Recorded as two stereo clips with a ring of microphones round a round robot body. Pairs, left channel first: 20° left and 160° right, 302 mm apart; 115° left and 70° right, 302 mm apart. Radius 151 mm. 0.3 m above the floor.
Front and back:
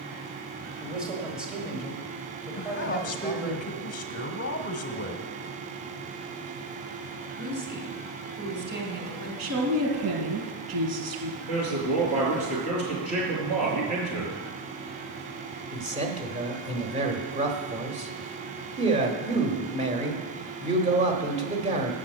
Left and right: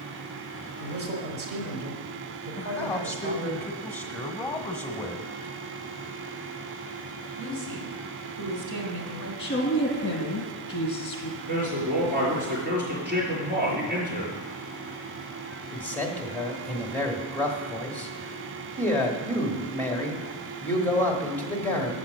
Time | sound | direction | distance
0.8 | a man speaking | 75° right | 1.3 m
2.6 | a man speaking | 35° left | 0.9 m
7.4 | a woman speaking | 105° right | 2.5 m
9.4 | a woman speaking | 165° left | 3 m
11.5 | a man speaking | 130° right | 4.5 m
15.7 | a man speaking | 170° right | 1.1 m